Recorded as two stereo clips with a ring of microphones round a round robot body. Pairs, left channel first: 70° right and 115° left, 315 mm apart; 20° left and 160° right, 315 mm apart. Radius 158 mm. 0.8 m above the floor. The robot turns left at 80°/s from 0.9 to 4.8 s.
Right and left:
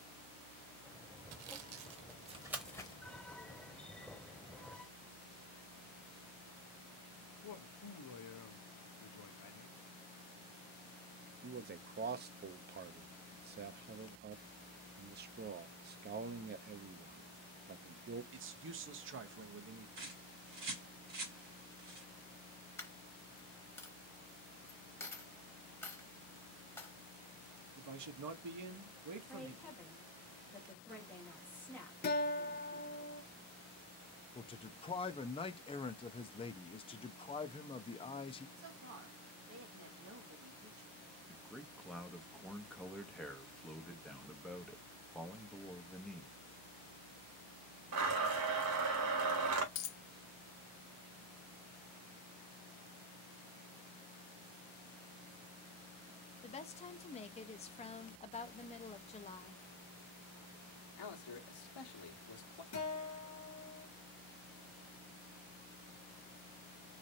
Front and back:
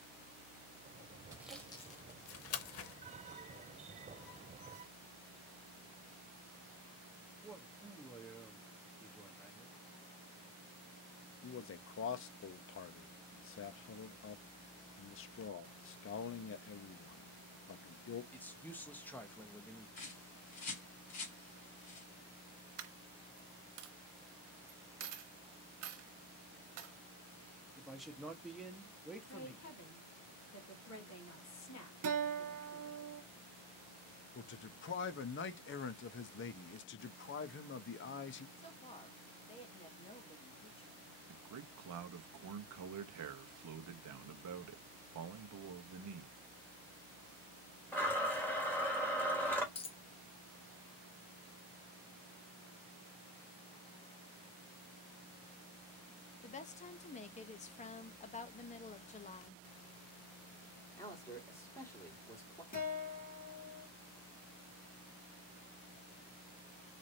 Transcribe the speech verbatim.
With a crossbow target, sat huddled up in the straw, scowling at everyone, like an ill. It's useless trifling with an ooze. If I should not be in, wait for Pray me. Heaven that the thread may not snap. For to deprive a knight-errant of his lady is to deprive him of the eyes he... A great cloud of corn-colored hair floated down about it, falling below the knee. The best time to make it is from about the middle of July. Alistair especially was...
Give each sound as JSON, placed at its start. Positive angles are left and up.
{"t": 1.3, "sound": "sawing", "azimuth_deg": 130, "distance_m": 0.7}
{"t": 7.4, "sound": "a man speaking", "azimuth_deg": -65, "distance_m": 0.8}
{"t": 11.4, "sound": "a man speaking", "azimuth_deg": 60, "distance_m": 0.5}
{"t": 18.3, "sound": "a man speaking", "azimuth_deg": 105, "distance_m": 0.6}
{"t": 20.0, "sound": "a bird", "azimuth_deg": 60, "distance_m": 2.5}
{"t": 22.8, "sound": "a dropped coin", "azimuth_deg": -145, "distance_m": 0.8}
{"t": 27.8, "sound": "a man speaking", "azimuth_deg": 115, "distance_m": 0.8}
{"t": 29.3, "sound": "a woman speaking", "azimuth_deg": 15, "distance_m": 1.4}
{"t": 32.0, "sound": "a guitar", "azimuth_deg": -125, "distance_m": 1.0}
{"t": 34.4, "sound": "a man speaking", "azimuth_deg": -5, "distance_m": 0.5}
{"t": 38.6, "sound": "a woman speaking", "azimuth_deg": 90, "distance_m": 1.1}
{"t": 41.3, "sound": "a man speaking", "azimuth_deg": -155, "distance_m": 0.7}
{"t": 47.9, "sound": "a blender", "azimuth_deg": 105, "distance_m": 1.3}
{"t": 49.8, "sound": "a dropped coin", "azimuth_deg": -50, "distance_m": 0.6}
{"t": 56.4, "sound": "a woman speaking", "azimuth_deg": -20, "distance_m": 0.5}
{"t": 61.0, "sound": "a man speaking", "azimuth_deg": -60, "distance_m": 1.5}
{"t": 62.7, "sound": "a guitar", "azimuth_deg": -35, "distance_m": 1.8}